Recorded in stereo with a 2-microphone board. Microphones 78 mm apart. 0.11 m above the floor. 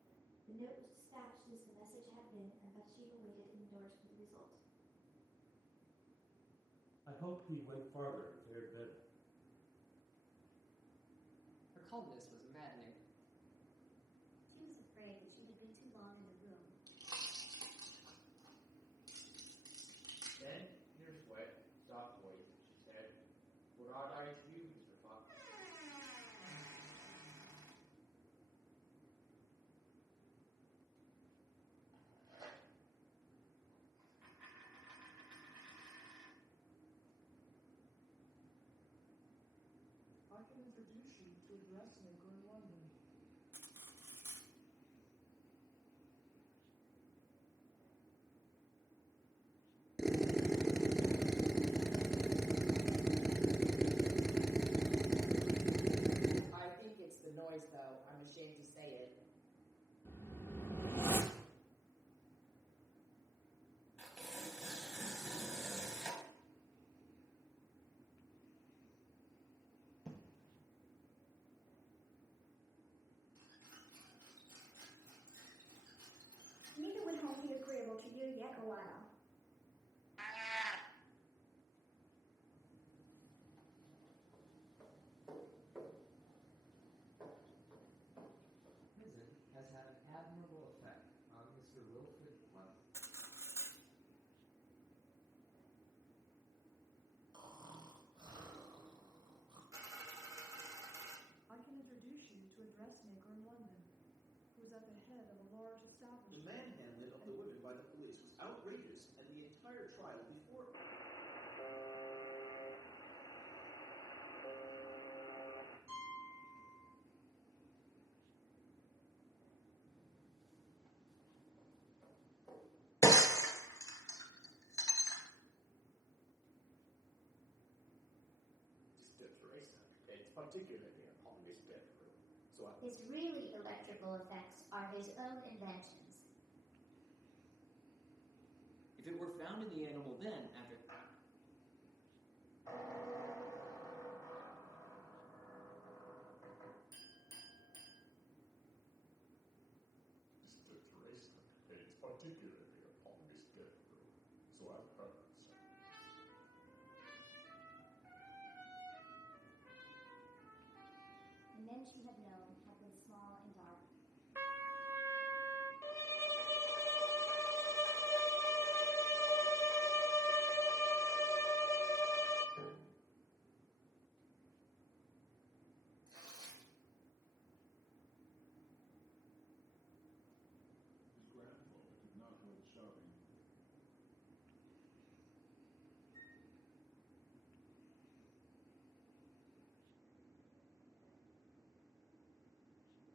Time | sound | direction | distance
0.5 | a woman speaking | 50° right (ahead or behind) | 3 m
7.1 | a man speaking | 45° left (ahead or behind) | 2.5 m
11.8 | a man speaking | 10° left (ahead or behind) | 3 m
14.5 | a woman speaking | 35° right (ahead or behind) | 2.5 m
16.9 | a pop | 55° right (ahead or behind) | 1.8 m
20.4 | a man speaking | 20° right (ahead or behind) | 4 m
25.2 | a squeak | 40° left (ahead or behind) | 2 m
31.9 | tearing paper | 55° right (ahead or behind) | 2.5 m
34.0 | a dropped coin | 15° right (ahead or behind) | 2.5 m
40.3 | a woman speaking | 30° left (ahead or behind) | 2.5 m
43.5 | cutlery clinking | 30° right (ahead or behind) | 0.7 m
50.0 | a drill | 5° right (ahead or behind) | 0.9 m
56.5 | a woman speaking | 35° right (ahead or behind) | 2.5 m
60.0 | a whoosh | 30° left (ahead or behind) | 0.7 m
64.0 | tearing paper | centre (ahead or behind) | 1.7 m
70.0 | an explosion | 15° left (ahead or behind) | 1.6 m
73.3 | a squeak | 30° right (ahead or behind) | 2.0 m
76.8 | a woman speaking | 15° right (ahead or behind) | 1.6 m
80.2 | a cat meowing | centre (ahead or behind) | 0.8 m
82.5 | footsteps | 35° left (ahead or behind) | 2.0 m
89.0 | a man speaking | 55° right (ahead or behind) | 2 m
92.9 | cutlery clinking | 30° right (ahead or behind) | 0.7 m
97.3 | snoring | 75° right (ahead or behind) | 1.5 m
99.7 | a dropped coin | 40° right (ahead or behind) | 1.6 m
101.5 | a woman speaking | 20° right (ahead or behind) | 1.5 m
106.3 | a man speaking | 35° right (ahead or behind) | 3 m
110.7 | a buzzer | 70° left (ahead or behind) | 0.6 m
115.9 | a piano | 40° right (ahead or behind) | 4 m
119.9 | footsteps | centre (ahead or behind) | 1.2 m
123.0 | breaking glass | 45° left (ahead or behind) | 1.2 m
129.0 | a man speaking | 35° right (ahead or behind) | 3.5 m
132.8 | a woman speaking | 35° right (ahead or behind) | 3 m
139.0 | a man speaking | centre (ahead or behind) | 1.8 m
140.9 | a squeak | 40° left (ahead or behind) | 3.5 m
146.9 | a clink | 55° right (ahead or behind) | 4.5 m
150.4 | a man speaking | 45° left (ahead or behind) | 3 m
155.5 | a trumpet | 15° right (ahead or behind) | 2.5 m
161.5 | a woman speaking | 5° left (ahead or behind) | 2.5 m
164.3 | a trumpet | 30° right (ahead or behind) | 0.6 m
165.8 | a violin | 40° left (ahead or behind) | 0.6 m
172.6 | a piano | 45° left (ahead or behind) | 2.5 m
176.1 | tearing paper | 60° right (ahead or behind) | 3.5 m
181.1 | a man speaking | 15° right (ahead or behind) | 4 m
186.1 | a flute | 40° left (ahead or behind) | 1.0 m